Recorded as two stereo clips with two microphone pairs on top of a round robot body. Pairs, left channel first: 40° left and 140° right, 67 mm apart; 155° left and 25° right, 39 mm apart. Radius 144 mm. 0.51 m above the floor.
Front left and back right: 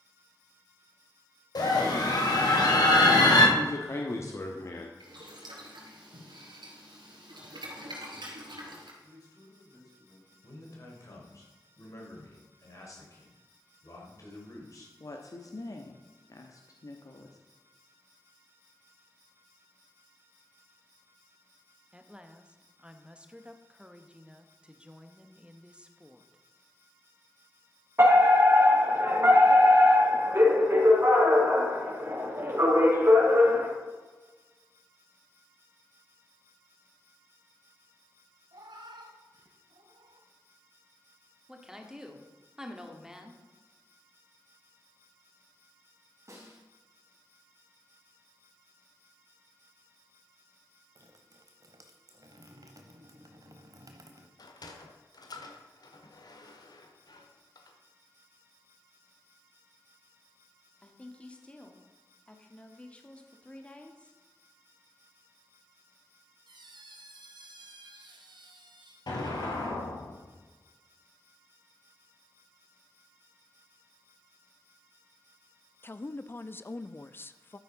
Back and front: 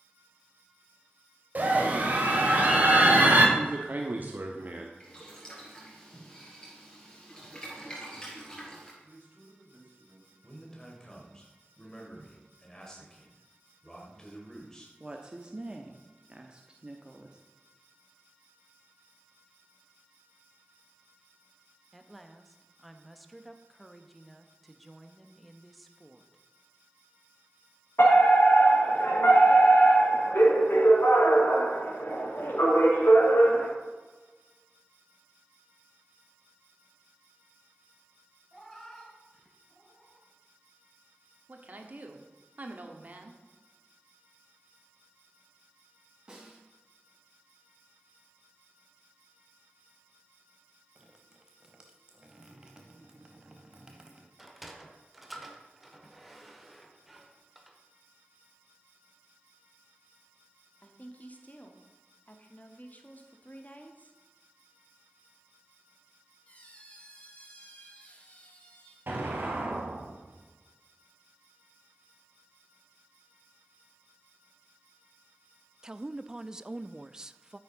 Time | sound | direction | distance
1.6 | a scream | 20° left | 3.5 m
3.6 | a man speaking | straight ahead | 1.3 m
5.0 | boiling | 130° right | 2.5 m
9.0 | a man speaking | 10° left | 4 m
10.4 | a man speaking | 80° left | 2.5 m
15.0 | a woman speaking | 35° left | 1.2 m
21.9 | a woman speaking | 100° right | 1.1 m
28.0 | a fire alarm | 170° left | 4 m
38.5 | a cat meowing | 125° right | 1.1 m
41.5 | a woman speaking | 60° right | 1.7 m
46.3 | a snare drum | 95° right | 3 m
51.0 | dripping | 100° right | 0.6 m
54.4 | a sliding door | 60° left | 1.4 m
60.8 | a woman speaking | 110° left | 1.6 m
66.5 | a squeak | 145° right | 1.1 m
69.1 | an explosion | 15° left | 2.5 m
75.8 | a woman speaking | 20° left | 0.7 m